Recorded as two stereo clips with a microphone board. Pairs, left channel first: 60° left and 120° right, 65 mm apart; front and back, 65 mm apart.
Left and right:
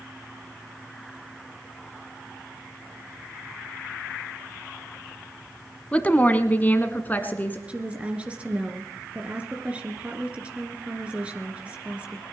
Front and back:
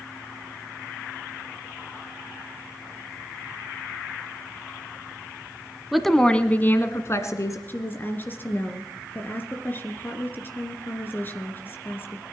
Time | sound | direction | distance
5.9 | a woman speaking | 95° left | 1.2 m
7.7 | a woman speaking | 55° right | 2.5 m